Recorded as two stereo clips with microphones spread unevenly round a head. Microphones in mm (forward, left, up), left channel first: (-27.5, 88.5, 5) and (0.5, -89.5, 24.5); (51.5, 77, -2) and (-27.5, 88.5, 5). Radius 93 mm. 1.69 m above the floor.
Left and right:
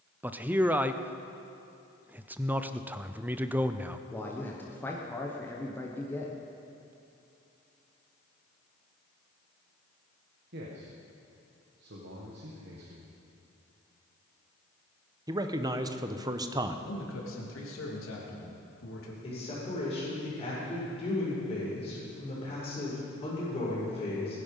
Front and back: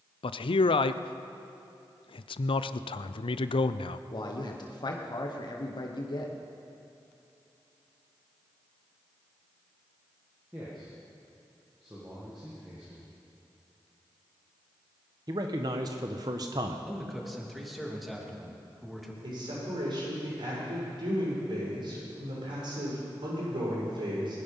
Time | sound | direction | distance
0.2 | a man speaking | straight ahead | 0.5 m
4.1 | a man speaking | 20° left | 1.2 m
10.5 | a man speaking | 115° right | 1.7 m
15.3 | a man speaking | 145° right | 0.8 m
16.9 | a man speaking | 85° left | 3 m
19.2 | a man speaking | 165° left | 6.5 m